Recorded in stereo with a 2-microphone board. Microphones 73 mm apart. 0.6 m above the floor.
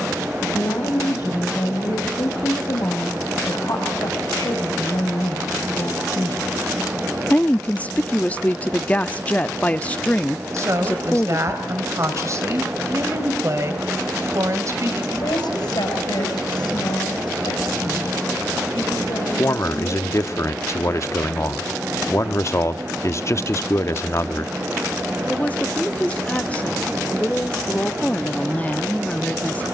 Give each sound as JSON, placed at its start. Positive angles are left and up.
{"t": 0.4, "sound": "a woman speaking", "side_deg": 60, "distance_m": 4.0}
{"t": 7.3, "sound": "a woman speaking", "side_deg": 20, "distance_m": 0.7}
{"t": 10.5, "sound": "a woman speaking", "side_deg": -45, "distance_m": 3.5}
{"t": 15.1, "sound": "a woman speaking", "side_deg": 75, "distance_m": 9.0}
{"t": 19.4, "sound": "a man speaking", "side_deg": 40, "distance_m": 0.8}
{"t": 25.3, "sound": "a woman speaking", "side_deg": 20, "distance_m": 1.6}
{"t": 28.0, "sound": "a woman speaking", "side_deg": 20, "distance_m": 0.8}